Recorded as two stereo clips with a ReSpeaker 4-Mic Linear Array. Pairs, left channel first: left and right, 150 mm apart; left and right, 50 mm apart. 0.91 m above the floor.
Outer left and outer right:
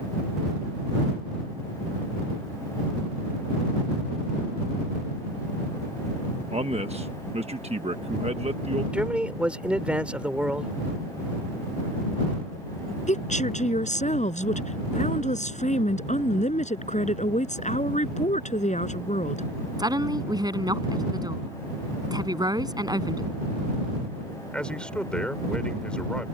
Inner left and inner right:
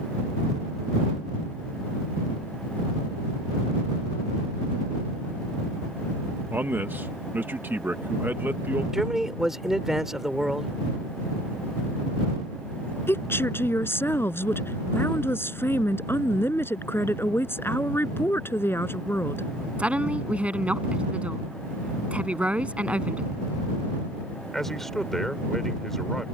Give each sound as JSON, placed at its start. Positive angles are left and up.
{"t": 6.5, "sound": "a man speaking", "side_deg": -45}
{"t": 8.9, "sound": "a man speaking", "side_deg": -10}
{"t": 13.1, "sound": "a woman speaking", "side_deg": 50}
{"t": 19.8, "sound": "a woman speaking", "side_deg": -25}
{"t": 24.5, "sound": "a man speaking", "side_deg": 5}